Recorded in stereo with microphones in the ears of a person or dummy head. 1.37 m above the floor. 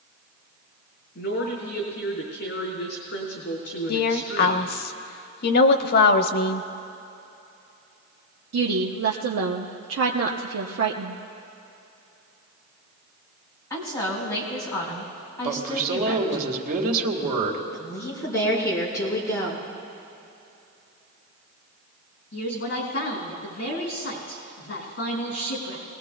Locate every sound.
1.1 s a woman speaking: 65° left (ahead or behind), 4.5 m
3.9 s a woman speaking: 55° left (ahead or behind), 1.0 m
8.5 s a woman speaking: 90° right, 0.8 m
13.7 s a woman speaking: 20° left (ahead or behind), 4 m
15.4 s a woman speaking: 50° right (ahead or behind), 1.9 m
17.7 s a woman speaking: 20° left (ahead or behind), 4.5 m
22.3 s a woman speaking: 60° left (ahead or behind), 5.5 m